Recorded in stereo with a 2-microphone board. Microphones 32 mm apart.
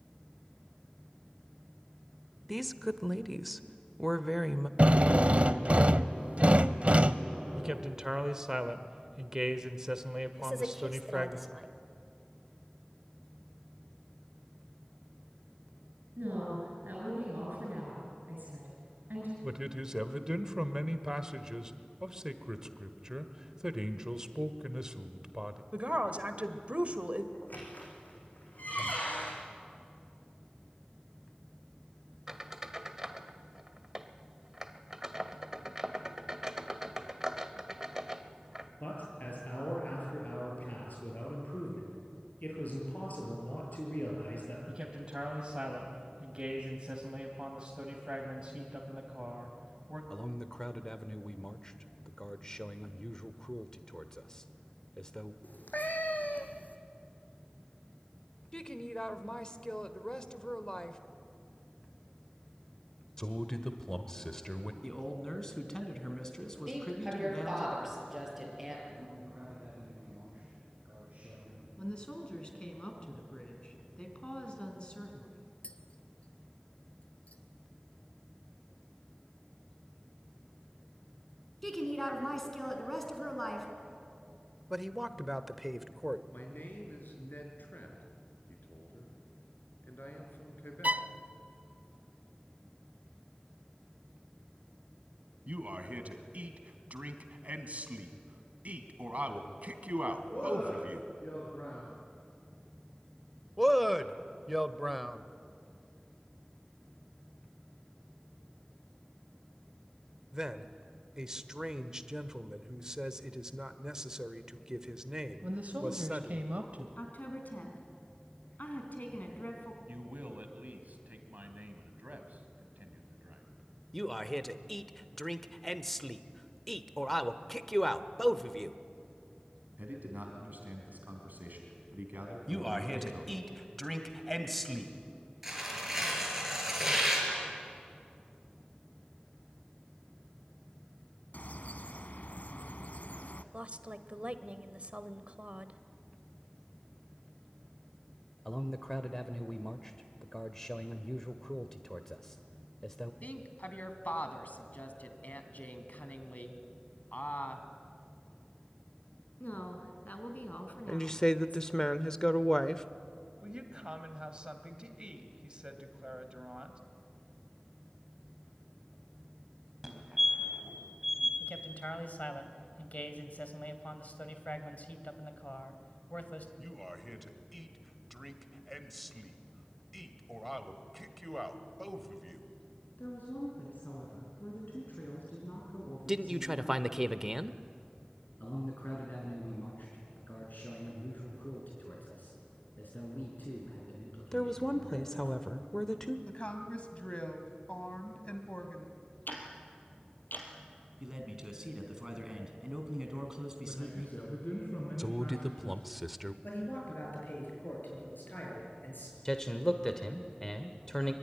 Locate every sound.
2.5 s a woman speaking: centre (ahead or behind), 1.0 m
4.8 s a drill: 50° right (ahead or behind), 0.8 m
7.6 s a man speaking: 20° right (ahead or behind), 1.1 m
10.4 s a woman speaking: 10° right (ahead or behind), 1.6 m
16.2 s a woman speaking: 75° right (ahead or behind), 6.5 m
19.4 s a man speaking: 20° right (ahead or behind), 1.5 m
25.7 s a woman speaking: 45° right (ahead or behind), 1.7 m
27.3 s a squeak: 60° left (ahead or behind), 4 m
32.3 s a squeak: 15° right (ahead or behind), 1.3 m
38.8 s a man speaking: 55° left (ahead or behind), 8 m
44.7 s a man speaking: 25° right (ahead or behind), 3 m
50.1 s a man speaking: 20° left (ahead or behind), 1.0 m
55.4 s a cat meowing: 75° left (ahead or behind), 2 m
58.5 s a woman speaking: 25° left (ahead or behind), 1.3 m
63.2 s a man speaking: 20° left (ahead or behind), 1.3 m
64.8 s a man speaking: 15° left (ahead or behind), 3 m
66.7 s a woman speaking: 10° right (ahead or behind), 7.5 m
68.9 s a man speaking: 50° right (ahead or behind), 6.5 m
71.8 s a woman speaking: 35° left (ahead or behind), 4.5 m
75.6 s tapping: 50° left (ahead or behind), 1.6 m
81.6 s a woman speaking: 5° left (ahead or behind), 4 m
84.7 s a man speaking: 5° right (ahead or behind), 1.0 m
86.3 s a man speaking: 80° left, 5 m
90.8 s a violin: 50° right (ahead or behind), 0.5 m
95.5 s a man speaking: 50° right (ahead or behind), 2.5 m
100.3 s a man speaking: 55° left (ahead or behind), 5 m
103.6 s a man speaking: centre (ahead or behind), 1.1 m
110.3 s a man speaking: 25° right (ahead or behind), 1.2 m
115.4 s a woman speaking: 50° right (ahead or behind), 1.6 m
117.0 s a woman speaking: 65° left (ahead or behind), 4 m
119.9 s a man speaking: 60° right (ahead or behind), 3 m
123.9 s a man speaking: 5° left (ahead or behind), 1.0 m
129.8 s a man speaking: 70° right (ahead or behind), 4 m
132.5 s a man speaking: 5° left (ahead or behind), 2 m
135.4 s tearing paper: 15° right (ahead or behind), 7 m
141.3 s a bird: 60° left (ahead or behind), 1.1 m
143.5 s a woman speaking: 45° right (ahead or behind), 1.3 m
148.4 s a man speaking: 15° left (ahead or behind), 1.0 m
153.2 s a woman speaking: 60° left (ahead or behind), 2.5 m
159.4 s a woman speaking: 65° left (ahead or behind), 3.5 m
160.9 s a woman speaking: 20° left (ahead or behind), 0.8 m
163.4 s a woman speaking: 35° right (ahead or behind), 2.5 m
169.8 s a fire alarm: 10° right (ahead or behind), 4 m
171.4 s a man speaking: 55° left (ahead or behind), 2.5 m
176.6 s a man speaking: 5° left (ahead or behind), 1.9 m
183.0 s a woman speaking: 75° left (ahead or behind), 4 m
186.1 s a man speaking: 15° right (ahead or behind), 0.8 m
188.4 s a man speaking: 70° left (ahead or behind), 4.5 m
194.3 s a woman speaking: 15° left (ahead or behind), 1.0 m
196.3 s a woman speaking: 40° left (ahead or behind), 2.0 m
199.3 s ticking: 80° left, 3.5 m
201.0 s a man speaking: 20° right (ahead or behind), 3 m
203.6 s a man speaking: 65° left (ahead or behind), 4.5 m
205.0 s a man speaking: 5° right (ahead or behind), 0.8 m
206.4 s a man speaking: 80° left, 8.5 m
209.2 s a man speaking: 15° left (ahead or behind), 1.3 m